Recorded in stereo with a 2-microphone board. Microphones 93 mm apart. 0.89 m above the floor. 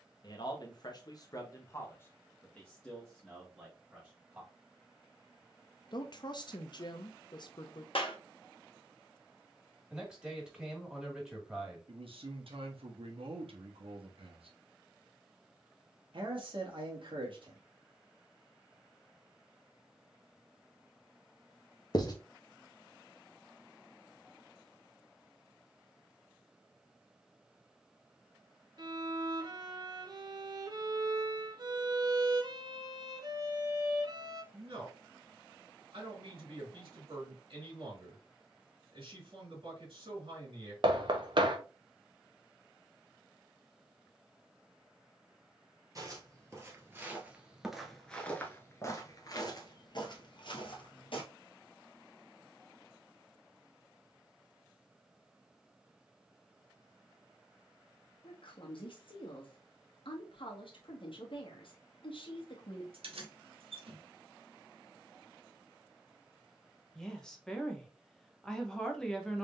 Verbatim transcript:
They had all been freshly scrubbed and polished, but they still smelled like crushed coffee. Don't trust him, Jim, whispered Whitby. The next day it came on a richer pride. It was soon time for Grimaud to recall the past. Harris said I encouraged him. Any longer, as she flung the bucket so high in the air. They're clumsy seals, unpolished provincial bears, and she's the queen. Yes, very. I have hardly ever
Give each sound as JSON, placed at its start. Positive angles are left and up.
{"t": 0.2, "sound": "a man speaking", "side_deg": 50, "distance_m": 1.1}
{"t": 5.9, "sound": "a woman speaking", "side_deg": 50, "distance_m": 0.7}
{"t": 8.0, "sound": "a clap", "side_deg": 70, "distance_m": 0.9}
{"t": 9.9, "sound": "a man speaking", "side_deg": -10, "distance_m": 2.0}
{"t": 11.9, "sound": "a man speaking", "side_deg": -75, "distance_m": 1.0}
{"t": 16.1, "sound": "a man speaking", "side_deg": -60, "distance_m": 1.5}
{"t": 21.9, "sound": "writing", "side_deg": 45, "distance_m": 0.8}
{"t": 28.8, "sound": "a violin", "side_deg": -45, "distance_m": 0.8}
{"t": 34.5, "sound": "a man speaking", "side_deg": -65, "distance_m": 2.0}
{"t": 40.8, "sound": "knocking", "side_deg": -55, "distance_m": 0.8}
{"t": 46.0, "sound": "footsteps", "side_deg": -40, "distance_m": 1.5}
{"t": 58.2, "sound": "a woman speaking", "side_deg": 65, "distance_m": 1.4}
{"t": 62.9, "sound": "keys jangling", "side_deg": -80, "distance_m": 1.1}
{"t": 67.0, "sound": "a woman speaking", "side_deg": 5, "distance_m": 0.9}